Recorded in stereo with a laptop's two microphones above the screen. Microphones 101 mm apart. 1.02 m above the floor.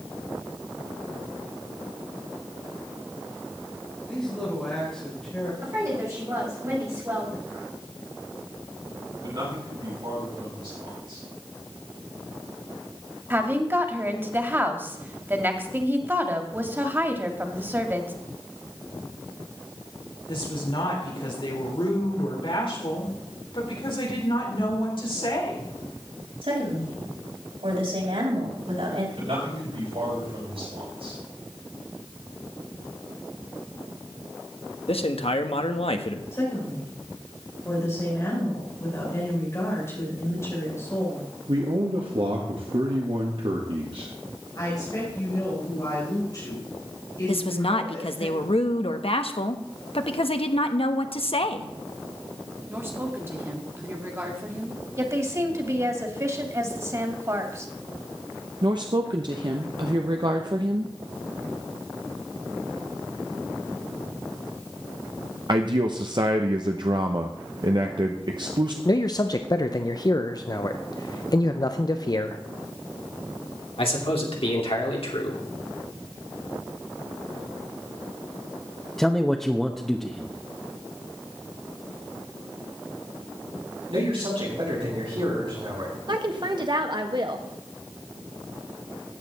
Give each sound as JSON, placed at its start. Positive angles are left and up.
{"t": 4.1, "sound": "a man speaking", "side_deg": 5, "distance_m": 5.5}
{"t": 5.6, "sound": "a woman speaking", "side_deg": -30, "distance_m": 6.0}
{"t": 9.2, "sound": "a man speaking", "side_deg": -50, "distance_m": 7.5}
{"t": 13.3, "sound": "a woman speaking", "side_deg": -20, "distance_m": 2.0}
{"t": 20.3, "sound": "a woman speaking", "side_deg": 60, "distance_m": 4.0}
{"t": 26.4, "sound": "a woman speaking", "side_deg": -80, "distance_m": 5.5}
{"t": 29.1, "sound": "a man speaking", "side_deg": -75, "distance_m": 7.0}
{"t": 34.9, "sound": "a man speaking", "side_deg": 80, "distance_m": 1.2}
{"t": 36.3, "sound": "a woman speaking", "side_deg": 30, "distance_m": 5.5}
{"t": 41.5, "sound": "a man speaking", "side_deg": -60, "distance_m": 1.7}
{"t": 44.5, "sound": "a woman speaking", "side_deg": 40, "distance_m": 4.5}
{"t": 47.3, "sound": "a woman speaking", "side_deg": 75, "distance_m": 1.1}
{"t": 52.7, "sound": "a woman speaking", "side_deg": -25, "distance_m": 1.9}
{"t": 55.0, "sound": "a woman speaking", "side_deg": -35, "distance_m": 2.5}
{"t": 58.6, "sound": "a woman speaking", "side_deg": -50, "distance_m": 0.8}
{"t": 65.5, "sound": "a man speaking", "side_deg": -50, "distance_m": 0.8}
{"t": 68.8, "sound": "a man speaking", "side_deg": 40, "distance_m": 0.6}
{"t": 73.8, "sound": "a man speaking", "side_deg": 75, "distance_m": 2.5}
{"t": 79.0, "sound": "a man speaking", "side_deg": 5, "distance_m": 0.9}
{"t": 83.9, "sound": "a man speaking", "side_deg": -65, "distance_m": 7.5}
{"t": 86.1, "sound": "a woman speaking", "side_deg": -50, "distance_m": 1.7}